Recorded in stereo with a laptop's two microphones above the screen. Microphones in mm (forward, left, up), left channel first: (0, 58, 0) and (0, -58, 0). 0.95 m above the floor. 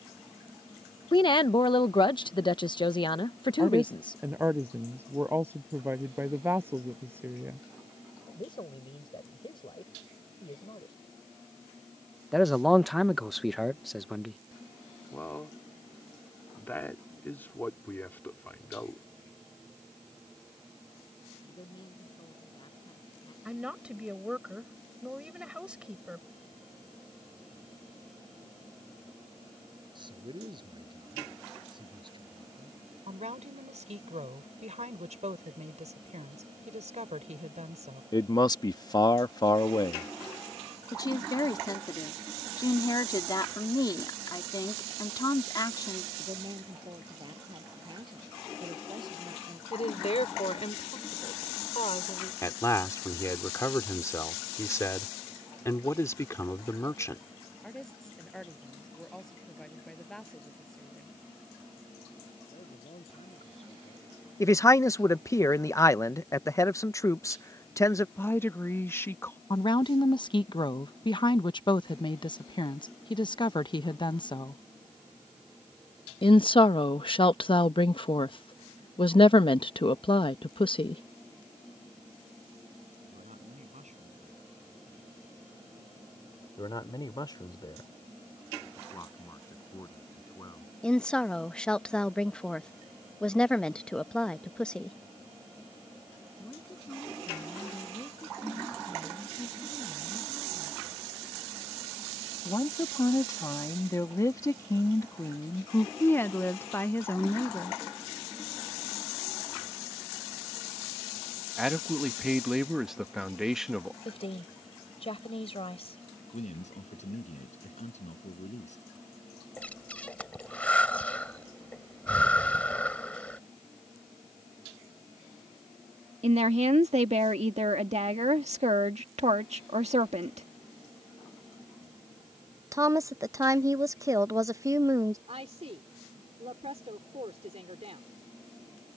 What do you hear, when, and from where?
1.1 s a woman speaking: 40° left (ahead or behind)
3.6 s a woman speaking: 20° right (ahead or behind)
8.3 s a man speaking: 45° left (ahead or behind)
12.3 s a man speaking: centre (ahead or behind)
15.1 s a man speaking: 15° left (ahead or behind)
21.5 s a woman speaking: 40° left (ahead or behind)
23.4 s a woman speaking: 10° right (ahead or behind)
29.9 s a man speaking: 40° right (ahead or behind)
33.1 s a woman speaking: 75° right (ahead or behind)
38.1 s a man speaking: 35° left (ahead or behind)
40.9 s a woman speaking: 35° left (ahead or behind)
46.2 s a woman speaking: 40° right (ahead or behind)
49.7 s a woman speaking: 65° left (ahead or behind)
52.4 s a man speaking: 25° left (ahead or behind)
57.6 s a woman speaking: 5° left (ahead or behind)
62.5 s a man speaking: 65° left (ahead or behind)
64.4 s a man speaking: 25° left (ahead or behind)
68.2 s a woman speaking: 20° left (ahead or behind)
69.5 s a woman speaking: 40° left (ahead or behind)
76.2 s a woman speaking: 45° left (ahead or behind)
83.1 s a man speaking: 85° right
86.6 s a man speaking: 35° left (ahead or behind)
88.8 s a man speaking: 30° left (ahead or behind)
90.8 s a woman speaking: 5° left (ahead or behind)
96.4 s a woman speaking: 20° left (ahead or behind)
102.5 s a woman speaking: 30° left (ahead or behind)
106.0 s a woman speaking: 20° left (ahead or behind)
111.6 s a man speaking: 5° right (ahead or behind)
114.0 s a woman speaking: 55° left (ahead or behind)
116.3 s a man speaking: 85° left
119.6 s breathing: 10° left (ahead or behind)
126.2 s a woman speaking: 70° right (ahead or behind)
132.7 s a woman speaking: 25° right (ahead or behind)
135.3 s a woman speaking: 65° right (ahead or behind)